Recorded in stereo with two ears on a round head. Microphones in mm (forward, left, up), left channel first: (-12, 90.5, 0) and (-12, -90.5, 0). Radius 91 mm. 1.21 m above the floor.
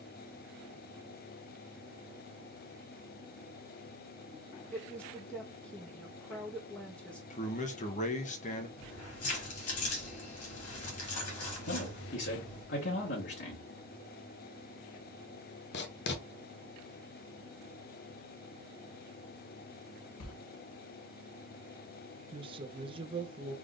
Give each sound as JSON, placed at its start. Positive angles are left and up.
{"t": 4.7, "sound": "a woman speaking", "side_deg": 5, "distance_m": 1.1}
{"t": 7.3, "sound": "a man speaking", "side_deg": 40, "distance_m": 0.8}
{"t": 8.8, "sound": "keys jangling", "side_deg": 85, "distance_m": 1.8}
{"t": 11.7, "sound": "a man speaking", "side_deg": 60, "distance_m": 1.7}
{"t": 15.7, "sound": "writing", "side_deg": 55, "distance_m": 0.7}
{"t": 20.2, "sound": "a sliding door", "side_deg": 80, "distance_m": 0.7}
{"t": 22.3, "sound": "a woman speaking", "side_deg": -25, "distance_m": 0.7}